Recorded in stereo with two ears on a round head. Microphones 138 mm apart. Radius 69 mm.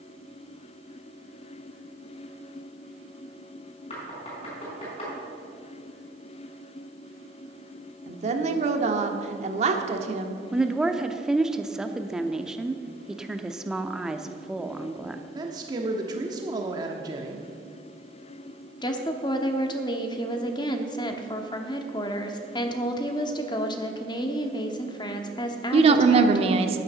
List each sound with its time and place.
3.9 s knocking: 35° left (ahead or behind), 5 m
8.1 s a woman speaking: 45° right (ahead or behind), 1.2 m
10.5 s a woman speaking: 5° right (ahead or behind), 0.6 m
15.3 s a man speaking: 25° right (ahead or behind), 0.9 m
18.8 s a woman speaking: 30° left (ahead or behind), 1.0 m
25.7 s a woman speaking: 40° right (ahead or behind), 0.9 m